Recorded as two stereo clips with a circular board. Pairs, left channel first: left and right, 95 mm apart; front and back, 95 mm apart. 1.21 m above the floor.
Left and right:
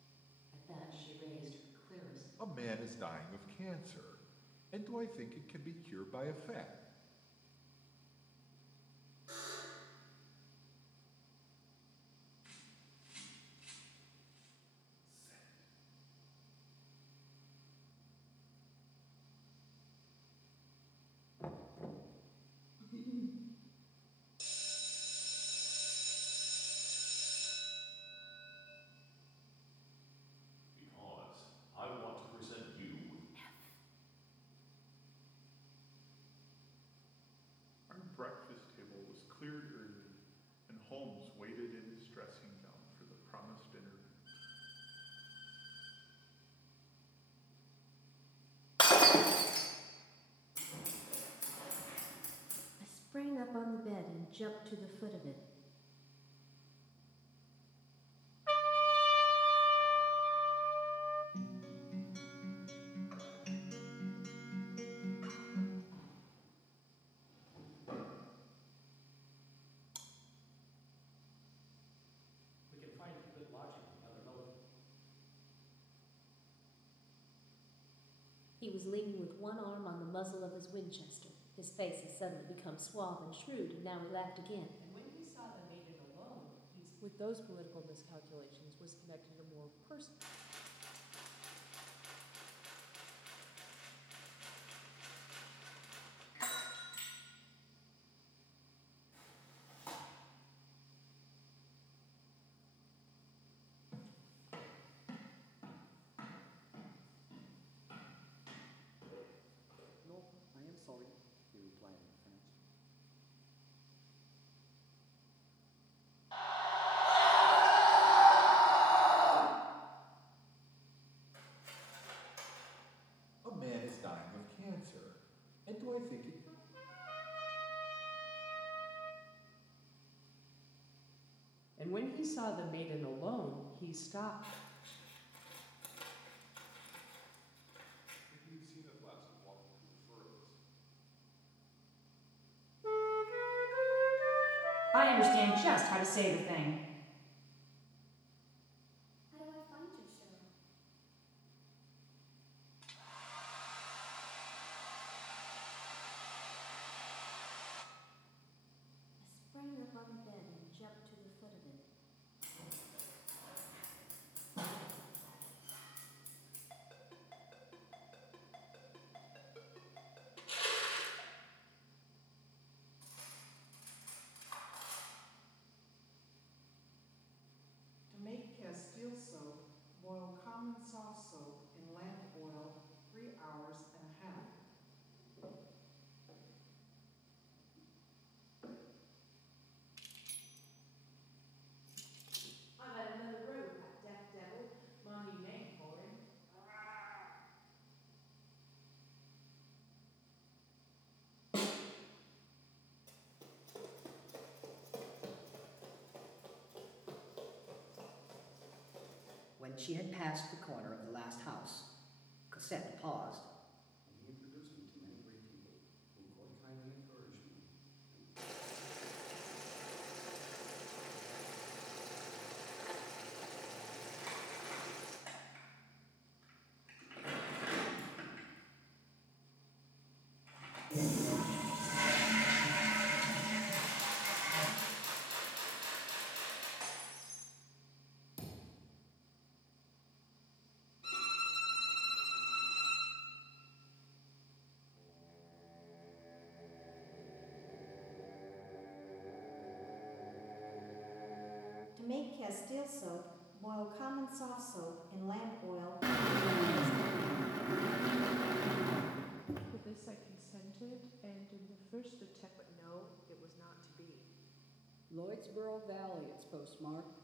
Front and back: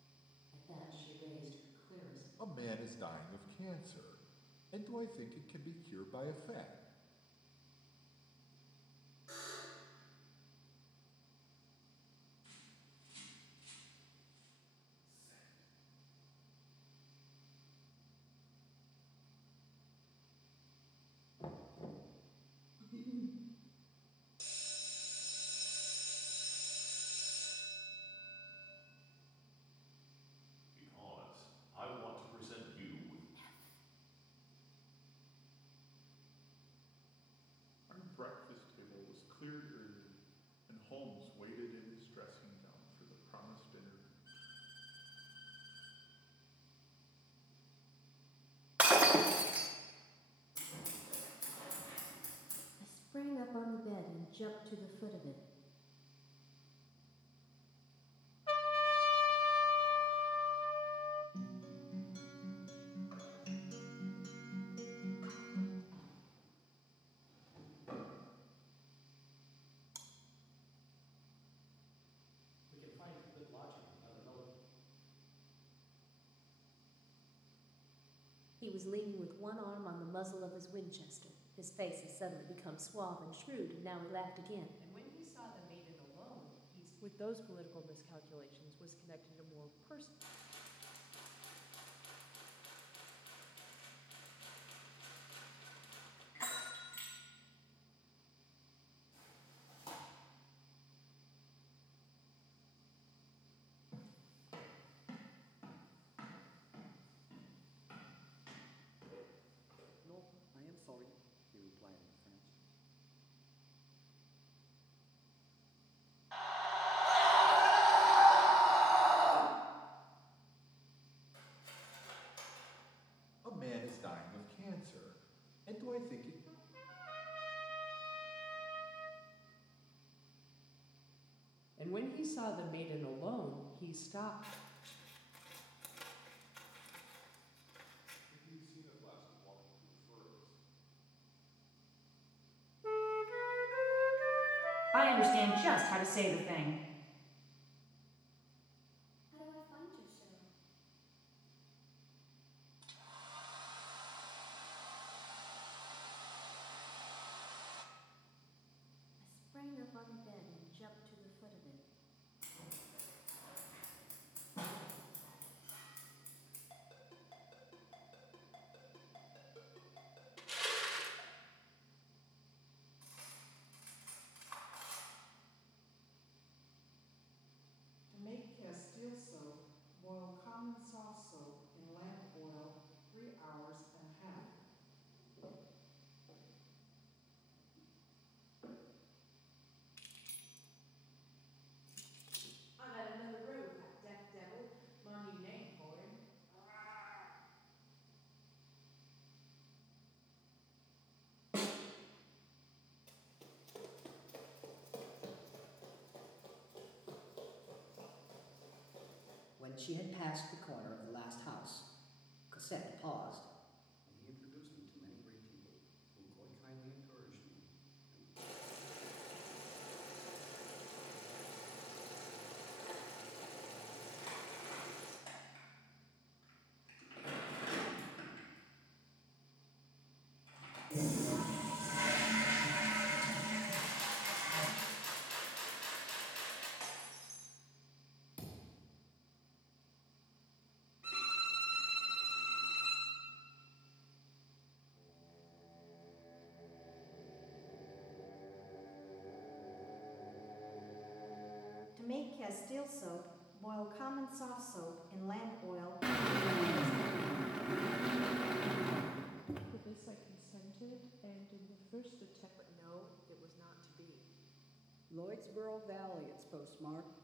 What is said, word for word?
At that, she raised her clearest. A man is dying of cancer, and do I think it can be cured by a fad? Because I want to present you with F. Our breakfast table was cleared early, and Holmes waited in his dressing gown for the promised dinner. I sprang up on the bed and jumped to the foot of it. Good lodging, another building. He was leaning with one arm on the muzzle of his Winchester. His face had suddenly become suave and shrewd, and now he laughed again. And when he saw the maiden alone, he... With those political miscalculations was connected to more personal. No, I am sorry, he replied in French. A man is dying of cancer, and do I think it... And when he saw the maiden alone, he stopped. He'd seen a glass of water to the furthest. I understand just how to say the thing. How do I find your show? I sprang up on the bed and jumped to the foot of it. To make Castile soap, boil common sauce soap in lamp oil three hours and a half. I got another room, that deaf devil. My new name for him. When she had passed the corner of the last house, Cosette paused. And he introduced me to many great people who quite kindly encouraged me. To make Castile soap, boil common sauce soap in lamp oil. For this I consented, and in the first attempt, but no, it was not to be. Lloydsboro Valley, it's postmarked.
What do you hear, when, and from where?
0.5 s a woman speaking: 15° right, 4 m
2.4 s a man speaking: 15° left, 0.7 m
9.3 s a buzzer: 55° right, 4 m
12.4 s a bird: 15° right, 3 m
15.1 s whispering: straight ahead, 1.7 m
21.4 s knocking: 25° left, 0.7 m
22.8 s a giggle: 125° left, 1.5 m
24.4 s a bell: 55° right, 2 m
30.8 s a man speaking: 75° left, 3.5 m
33.3 s whispering: 20° left, 0.7 m
37.9 s a man speaking: 15° left, 1.2 m
44.2 s a violin: 125° right, 1.4 m
48.8 s breaking glass: 110° left, 0.9 m
50.5 s scissors: 45° left, 4 m
52.8 s a woman speaking: 10° right, 0.6 m
58.5 s a trumpet: 15° left, 0.9 m
61.3 s a guitar: 10° left, 1.4 m
65.9 s a drawer: 75° left, 3.5 m
70.0 s chewing: 120° right, 0.7 m
72.7 s a man speaking: 35° left, 3.5 m
78.6 s a woman speaking: 120° left, 0.6 m
84.8 s a woman speaking: 95° right, 2.5 m
87.0 s a woman speaking: 75° right, 0.6 m
90.2 s a rattle: 10° right, 1.3 m
96.3 s a bell: 55° left, 1.7 m
99.1 s tearing paper: 20° left, 3.5 m
103.9 s footsteps: 5° right, 1.5 m; by 109.9 s 75° left, 8.5 m
110.0 s a man speaking: 120° right, 0.8 m
116.3 s a scream: 90° left, 3 m
121.3 s cutlery clinking: 40° right, 3 m
123.4 s a man speaking: 75° right, 1.5 m
126.5 s a trumpet: 75° left, 1.5 m
131.8 s a woman speaking: 40° left, 0.9 m
134.4 s scissors: 90° left, 1.0 m
138.3 s a man speaking: straight ahead, 3 m
142.8 s a flute: 110° right, 1.1 m
144.9 s a woman speaking: 105° right, 1.9 m
149.3 s a woman speaking: 45° right, 4 m
152.8 s a hair dryer: 165° left, 0.6 m
159.2 s a woman speaking: 75° left, 1.4 m
162.4 s scissors: 55° right, 2.5 m
166.7 s a ringtone: 15° left, 1.6 m
170.4 s crushing: 90° left, 0.9 m
173.0 s cutlery clinking: 105° left, 2.5 m
178.1 s a woman speaking: 10° left, 1.9 m
184.4 s footsteps: 10° left, 2 m; by 188.8 s 35° left, 6 m
190.0 s keys jangling: 55° right, 0.5 m
192.8 s a woman speaking: 80° left, 3 m
196.5 s a cat meowing: 45° right, 2 m
201.5 s a snare drum: 115° left, 1.3 m
203.1 s running footsteps: 105° right, 1.8 m; by 209.4 s straight ahead, 3.5 m
209.6 s a man speaking: 15° right, 1.1 m
214.1 s a man speaking: 85° right, 2 m
218.4 s boiling: 5° left, 1.1 m
224.2 s crumpling: 30° right, 3 m
230.9 s a toilet flushing: 130° right, 1.1 m
233.7 s a rattle: 80° right, 3.5 m
236.8 s breaking glass: 50° right, 2.5 m
238.4 s a thud: 70° left, 2.5 m
241.0 s a violin: 110° left, 2 m
245.0 s singing: straight ahead, 0.6 m
252.0 s a woman speaking: 80° right, 1.7 m
256.0 s a drill: 100° right, 0.9 m
259.7 s a woman speaking: 15° left, 0.6 m
262.6 s a woman speaking: 140° left, 0.8 m
265.1 s a woman speaking: 120° right, 0.7 m